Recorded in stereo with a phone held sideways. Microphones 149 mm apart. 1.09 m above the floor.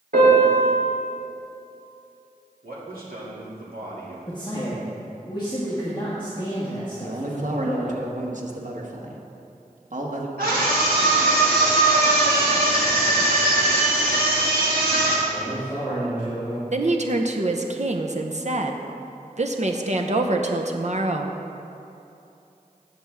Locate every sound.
0.1 s a piano: 75° right (ahead or behind), 3.5 m
2.6 s a man speaking: 80° right, 2.5 m
4.3 s a man speaking: 30° left (ahead or behind), 1.7 m
7.0 s a man speaking: 60° right (ahead or behind), 1.3 m
10.4 s a scream: 80° right, 2.5 m
15.3 s a man speaking: 10° right (ahead or behind), 3.5 m
16.7 s a woman speaking: 50° right (ahead or behind), 0.8 m